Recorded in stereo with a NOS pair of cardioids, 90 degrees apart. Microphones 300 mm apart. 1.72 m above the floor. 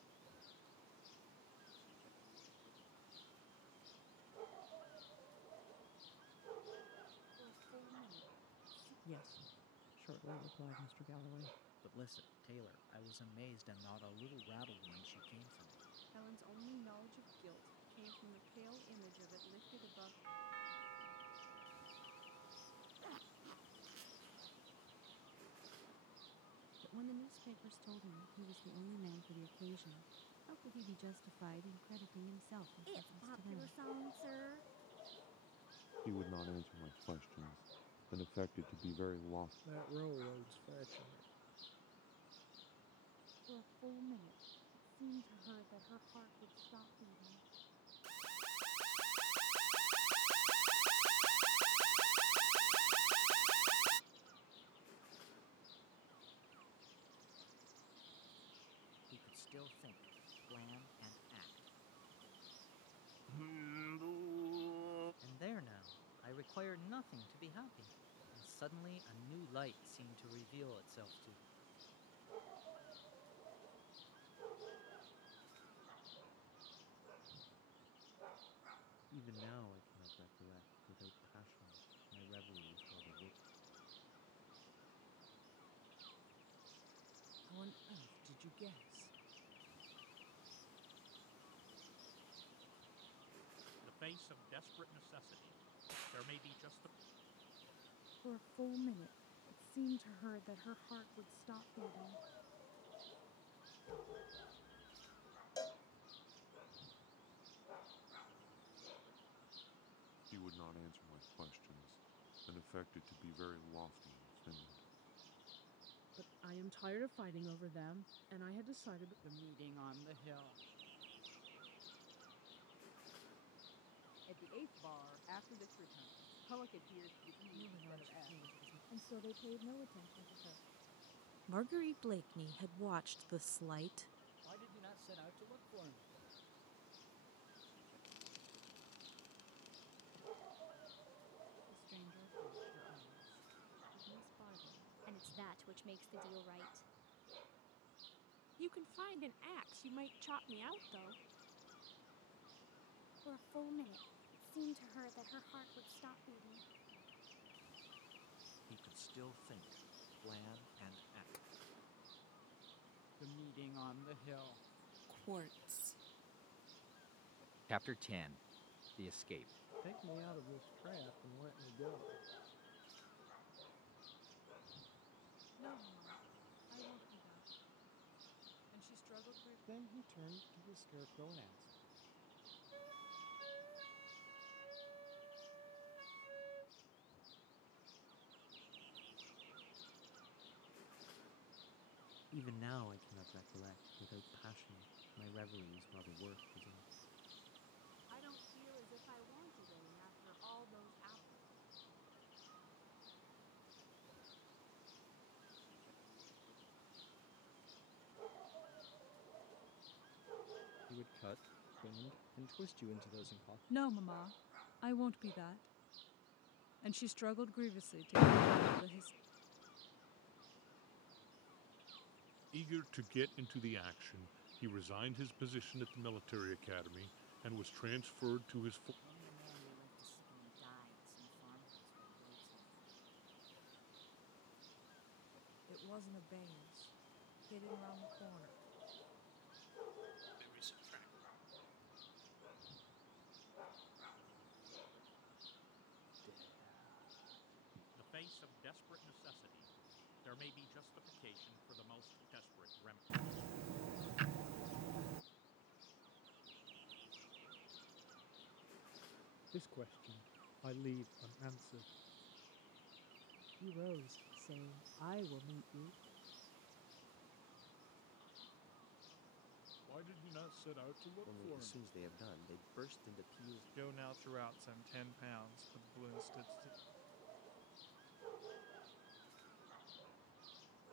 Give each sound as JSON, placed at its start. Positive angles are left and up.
{"t": 7.4, "sound": "a woman speaking", "azimuth_deg": -70}
{"t": 9.1, "sound": "a woman speaking", "azimuth_deg": 70}
{"t": 11.8, "sound": "a man speaking", "azimuth_deg": 55}
{"t": 16.1, "sound": "a woman speaking", "azimuth_deg": -65}
{"t": 20.2, "sound": "a doorbell", "azimuth_deg": -60}
{"t": 23.0, "sound": "a zipper", "azimuth_deg": -50}
{"t": 26.8, "sound": "a woman speaking", "azimuth_deg": -70}
{"t": 32.9, "sound": "a woman speaking", "azimuth_deg": -45}
{"t": 36.0, "sound": "a man speaking", "azimuth_deg": 25}
{"t": 39.6, "sound": "a man speaking", "azimuth_deg": -50}
{"t": 43.5, "sound": "a woman speaking", "azimuth_deg": -65}
{"t": 48.0, "sound": "an alarm", "azimuth_deg": -65}
{"t": 59.1, "sound": "a man speaking", "azimuth_deg": 60}
{"t": 63.3, "sound": "singing", "azimuth_deg": -65}
{"t": 65.2, "sound": "a man speaking", "azimuth_deg": 60}
{"t": 79.1, "sound": "a man speaking", "azimuth_deg": 60}
{"t": 87.5, "sound": "a woman speaking", "azimuth_deg": -65}
{"t": 93.8, "sound": "a man speaking", "azimuth_deg": -70}
{"t": 95.9, "sound": "a gunshot", "azimuth_deg": -65}
{"t": 98.2, "sound": "a woman speaking", "azimuth_deg": 55}
{"t": 103.9, "sound": "an explosion", "azimuth_deg": 70}
{"t": 105.6, "sound": "a cowbell", "azimuth_deg": 15}
{"t": 110.3, "sound": "a man speaking", "azimuth_deg": 65}
{"t": 116.2, "sound": "a woman speaking", "azimuth_deg": -40}
{"t": 119.2, "sound": "a woman speaking", "azimuth_deg": -55}
{"t": 124.3, "sound": "a woman speaking", "azimuth_deg": 70}
{"t": 127.5, "sound": "a woman speaking", "azimuth_deg": -65}
{"t": 128.9, "sound": "a woman speaking", "azimuth_deg": 40}
{"t": 131.5, "sound": "a woman speaking", "azimuth_deg": -55}
{"t": 134.4, "sound": "a man speaking", "azimuth_deg": -70}
{"t": 138.1, "sound": "frying", "azimuth_deg": 55}
{"t": 141.7, "sound": "a woman speaking", "azimuth_deg": -70}
{"t": 145.1, "sound": "a woman speaking", "azimuth_deg": -65}
{"t": 148.6, "sound": "a woman speaking", "azimuth_deg": -70}
{"t": 153.2, "sound": "a woman speaking", "azimuth_deg": 65}
{"t": 158.7, "sound": "a man speaking", "azimuth_deg": 60}
{"t": 161.3, "sound": "tapping", "azimuth_deg": 35}
{"t": 163.2, "sound": "a woman speaking", "azimuth_deg": 70}
{"t": 165.1, "sound": "a woman speaking", "azimuth_deg": -30}
{"t": 167.7, "sound": "a man speaking", "azimuth_deg": -5}
{"t": 169.8, "sound": "a man speaking", "azimuth_deg": 65}
{"t": 175.6, "sound": "a woman speaking", "azimuth_deg": 65}
{"t": 179.7, "sound": "a man speaking", "azimuth_deg": -30}
{"t": 182.7, "sound": "a flute", "azimuth_deg": -20}
{"t": 192.3, "sound": "a man speaking", "azimuth_deg": 65}
{"t": 198.1, "sound": "a woman speaking", "azimuth_deg": -65}
{"t": 210.9, "sound": "a man speaking", "azimuth_deg": 35}
{"t": 213.7, "sound": "a woman speaking", "azimuth_deg": 65}
{"t": 218.2, "sound": "an alarm", "azimuth_deg": 65}
{"t": 222.5, "sound": "a man speaking", "azimuth_deg": -60}
{"t": 229.0, "sound": "a man speaking", "azimuth_deg": -70}
{"t": 235.7, "sound": "a woman speaking", "azimuth_deg": 65}
{"t": 240.4, "sound": "a man speaking", "azimuth_deg": -70}
{"t": 246.2, "sound": "whispering", "azimuth_deg": -60}
{"t": 247.9, "sound": "a man speaking", "azimuth_deg": 65}
{"t": 253.1, "sound": "ticking", "azimuth_deg": -70}
{"t": 259.5, "sound": "a man speaking", "azimuth_deg": 45}
{"t": 263.6, "sound": "a woman speaking", "azimuth_deg": -65}
{"t": 269.9, "sound": "a man speaking", "azimuth_deg": 65}
{"t": 271.3, "sound": "a man speaking", "azimuth_deg": 60}
{"t": 273.8, "sound": "a man speaking", "azimuth_deg": -60}